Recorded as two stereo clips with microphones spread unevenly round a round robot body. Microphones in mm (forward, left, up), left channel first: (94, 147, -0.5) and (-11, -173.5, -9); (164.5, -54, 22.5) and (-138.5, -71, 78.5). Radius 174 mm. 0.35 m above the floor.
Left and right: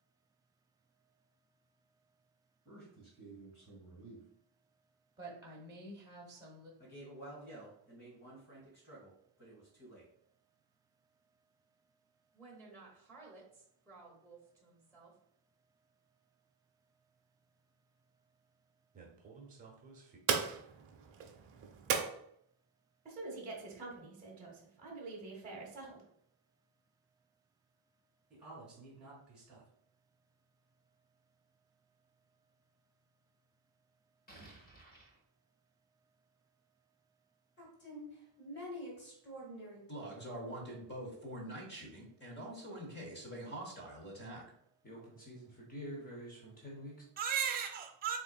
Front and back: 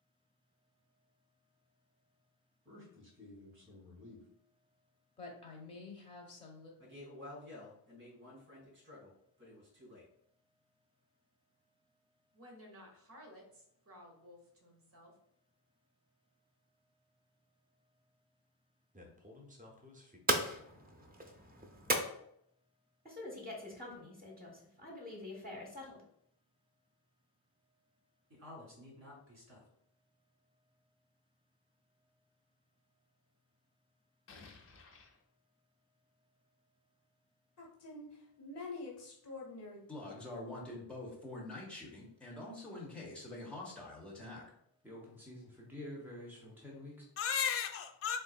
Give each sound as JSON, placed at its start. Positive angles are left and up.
{"t": 2.6, "sound": "a man speaking", "azimuth_deg": 130, "distance_m": 1.9}
{"t": 5.2, "sound": "a woman speaking", "azimuth_deg": -40, "distance_m": 1.0}
{"t": 6.8, "sound": "a man speaking", "azimuth_deg": 125, "distance_m": 2.0}
{"t": 12.3, "sound": "a woman speaking", "azimuth_deg": 155, "distance_m": 1.0}
{"t": 18.9, "sound": "a man speaking", "azimuth_deg": -120, "distance_m": 0.8}
{"t": 20.3, "sound": "hammering", "azimuth_deg": -115, "distance_m": 0.6}
{"t": 23.1, "sound": "a woman speaking", "azimuth_deg": -130, "distance_m": 1.1}
{"t": 28.3, "sound": "a man speaking", "azimuth_deg": 170, "distance_m": 1.5}
{"t": 34.3, "sound": "an explosion", "azimuth_deg": 15, "distance_m": 1.0}
{"t": 37.6, "sound": "a woman speaking", "azimuth_deg": 15, "distance_m": 1.5}
{"t": 39.9, "sound": "a man speaking", "azimuth_deg": 65, "distance_m": 1.0}
{"t": 44.8, "sound": "a man speaking", "azimuth_deg": 80, "distance_m": 0.9}
{"t": 47.2, "sound": "a baby crying", "azimuth_deg": -45, "distance_m": 0.5}